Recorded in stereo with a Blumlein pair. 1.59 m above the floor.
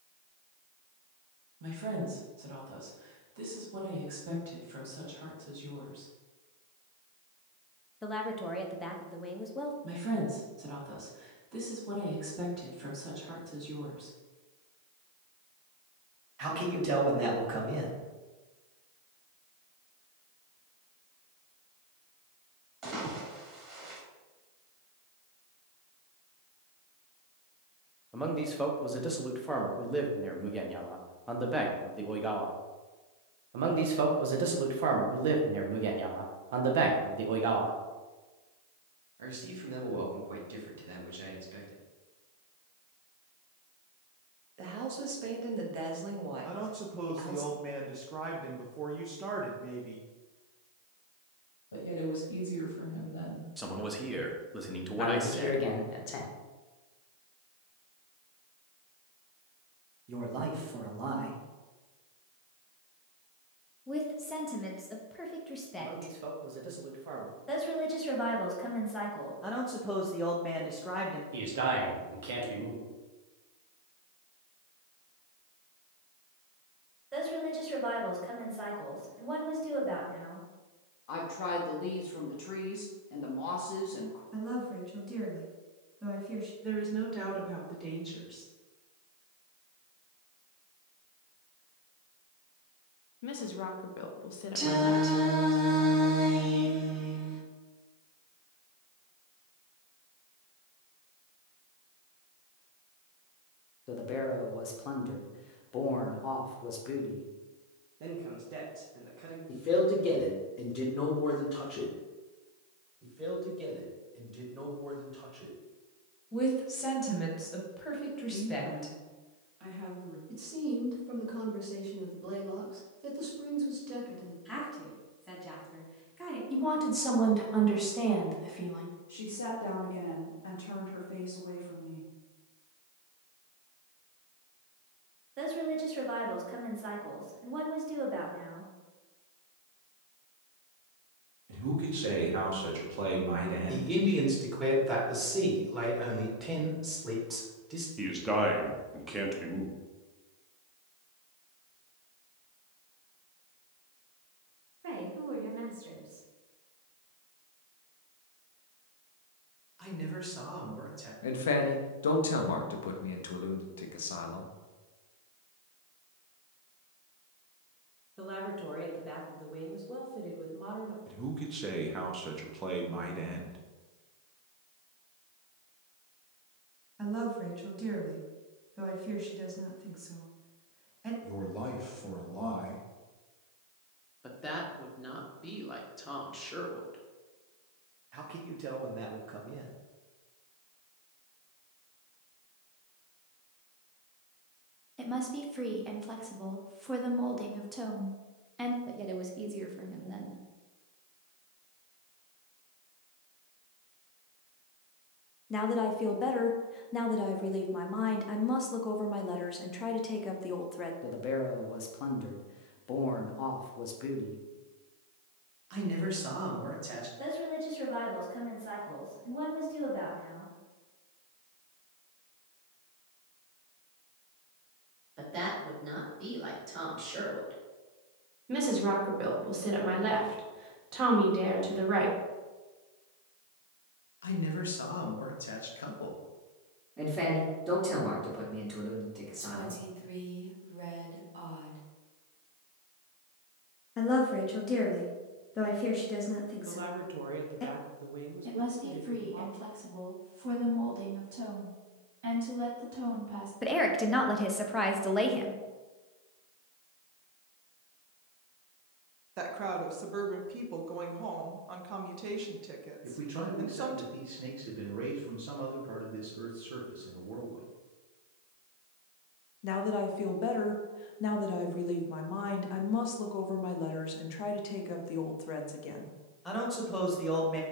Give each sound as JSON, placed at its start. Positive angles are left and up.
{"t": 1.6, "sound": "a woman speaking", "azimuth_deg": -55, "distance_m": 1.5}
{"t": 8.0, "sound": "a woman speaking", "azimuth_deg": 15, "distance_m": 0.6}
{"t": 9.8, "sound": "a woman speaking", "azimuth_deg": -35, "distance_m": 1.6}
{"t": 16.4, "sound": "a man speaking", "azimuth_deg": -40, "distance_m": 1.5}
{"t": 22.8, "sound": "a splash", "azimuth_deg": -25, "distance_m": 1.5}
{"t": 28.1, "sound": "a man speaking", "azimuth_deg": 0, "distance_m": 0.7}
{"t": 33.5, "sound": "a man speaking", "azimuth_deg": -55, "distance_m": 0.7}
{"t": 39.2, "sound": "a man speaking", "azimuth_deg": -65, "distance_m": 1.0}
{"t": 44.6, "sound": "a woman speaking", "azimuth_deg": -45, "distance_m": 1.0}
{"t": 46.4, "sound": "a man speaking", "azimuth_deg": -25, "distance_m": 0.6}
{"t": 51.7, "sound": "a woman speaking", "azimuth_deg": 65, "distance_m": 1.1}
{"t": 53.6, "sound": "a man speaking", "azimuth_deg": 0, "distance_m": 0.8}
{"t": 55.0, "sound": "a man speaking", "azimuth_deg": 40, "distance_m": 0.8}
{"t": 60.1, "sound": "a man speaking", "azimuth_deg": -35, "distance_m": 0.9}
{"t": 63.9, "sound": "a woman speaking", "azimuth_deg": 10, "distance_m": 0.5}
{"t": 65.8, "sound": "a man speaking", "azimuth_deg": -45, "distance_m": 0.9}
{"t": 67.5, "sound": "a woman speaking", "azimuth_deg": 10, "distance_m": 1.2}
{"t": 69.4, "sound": "a man speaking", "azimuth_deg": 5, "distance_m": 0.5}
{"t": 71.3, "sound": "a man speaking", "azimuth_deg": -60, "distance_m": 1.1}
{"t": 77.1, "sound": "a woman speaking", "azimuth_deg": -15, "distance_m": 1.6}
{"t": 81.1, "sound": "a woman speaking", "azimuth_deg": 45, "distance_m": 0.6}
{"t": 84.3, "sound": "a woman speaking", "azimuth_deg": -10, "distance_m": 1.8}
{"t": 86.6, "sound": "a woman speaking", "azimuth_deg": 5, "distance_m": 1.1}
{"t": 93.2, "sound": "a woman speaking", "azimuth_deg": 50, "distance_m": 0.5}
{"t": 94.5, "sound": "singing", "azimuth_deg": -25, "distance_m": 1.0}
{"t": 103.9, "sound": "a man speaking", "azimuth_deg": 35, "distance_m": 0.8}
{"t": 108.0, "sound": "a man speaking", "azimuth_deg": -45, "distance_m": 0.8}
{"t": 109.5, "sound": "a man speaking", "azimuth_deg": 35, "distance_m": 0.9}
{"t": 113.0, "sound": "a man speaking", "azimuth_deg": -15, "distance_m": 1.6}
{"t": 116.3, "sound": "a woman speaking", "azimuth_deg": 15, "distance_m": 1.2}
{"t": 118.3, "sound": "a woman speaking", "azimuth_deg": -35, "distance_m": 1.5}
{"t": 120.3, "sound": "a woman speaking", "azimuth_deg": -40, "distance_m": 1.4}
{"t": 124.5, "sound": "a woman speaking", "azimuth_deg": 0, "distance_m": 1.5}
{"t": 126.5, "sound": "a woman speaking", "azimuth_deg": 5, "distance_m": 1.2}
{"t": 129.1, "sound": "a woman speaking", "azimuth_deg": 70, "distance_m": 0.6}
{"t": 135.4, "sound": "a woman speaking", "azimuth_deg": -35, "distance_m": 1.2}
{"t": 141.5, "sound": "a man speaking", "azimuth_deg": -60, "distance_m": 1.1}
{"t": 143.7, "sound": "a man speaking", "azimuth_deg": -10, "distance_m": 1.4}
{"t": 148.0, "sound": "a man speaking", "azimuth_deg": -5, "distance_m": 0.9}
{"t": 154.8, "sound": "a woman speaking", "azimuth_deg": -60, "distance_m": 1.0}
{"t": 159.8, "sound": "a man speaking", "azimuth_deg": -10, "distance_m": 1.4}
{"t": 161.2, "sound": "a man speaking", "azimuth_deg": 60, "distance_m": 0.5}
{"t": 168.2, "sound": "a woman speaking", "azimuth_deg": -5, "distance_m": 1.1}
{"t": 171.1, "sound": "a man speaking", "azimuth_deg": -20, "distance_m": 0.7}
{"t": 177.0, "sound": "a woman speaking", "azimuth_deg": -10, "distance_m": 1.8}
{"t": 181.2, "sound": "a man speaking", "azimuth_deg": 15, "distance_m": 1.2}
{"t": 184.2, "sound": "a woman speaking", "azimuth_deg": 10, "distance_m": 0.9}
{"t": 188.1, "sound": "a man speaking", "azimuth_deg": -40, "distance_m": 0.5}
{"t": 195.0, "sound": "a woman speaking", "azimuth_deg": -5, "distance_m": 0.8}
{"t": 198.9, "sound": "a woman speaking", "azimuth_deg": -25, "distance_m": 0.8}
{"t": 205.5, "sound": "a woman speaking", "azimuth_deg": 20, "distance_m": 0.6}
{"t": 211.0, "sound": "a man speaking", "azimuth_deg": 45, "distance_m": 0.6}
{"t": 215.7, "sound": "a man speaking", "azimuth_deg": -45, "distance_m": 1.2}
{"t": 217.2, "sound": "a woman speaking", "azimuth_deg": -65, "distance_m": 1.6}
{"t": 225.2, "sound": "a woman speaking", "azimuth_deg": -35, "distance_m": 1.4}
{"t": 228.5, "sound": "a woman speaking", "azimuth_deg": -35, "distance_m": 1.3}
{"t": 234.2, "sound": "a man speaking", "azimuth_deg": 65, "distance_m": 0.5}
{"t": 237.0, "sound": "a man speaking", "azimuth_deg": -15, "distance_m": 1.3}
{"t": 239.4, "sound": "a woman speaking", "azimuth_deg": -70, "distance_m": 1.0}
{"t": 244.0, "sound": "a woman speaking", "azimuth_deg": 25, "distance_m": 0.6}
{"t": 246.7, "sound": "a woman speaking", "azimuth_deg": -65, "distance_m": 0.6}
{"t": 248.4, "sound": "a woman speaking", "azimuth_deg": -60, "distance_m": 1.6}
{"t": 253.6, "sound": "a woman speaking", "azimuth_deg": 5, "distance_m": 0.6}
{"t": 259.4, "sound": "a woman speaking", "azimuth_deg": -40, "distance_m": 0.6}
{"t": 263.0, "sound": "a man speaking", "azimuth_deg": -55, "distance_m": 0.7}
{"t": 269.6, "sound": "a woman speaking", "azimuth_deg": 45, "distance_m": 0.5}
{"t": 276.4, "sound": "a man speaking", "azimuth_deg": 15, "distance_m": 1.1}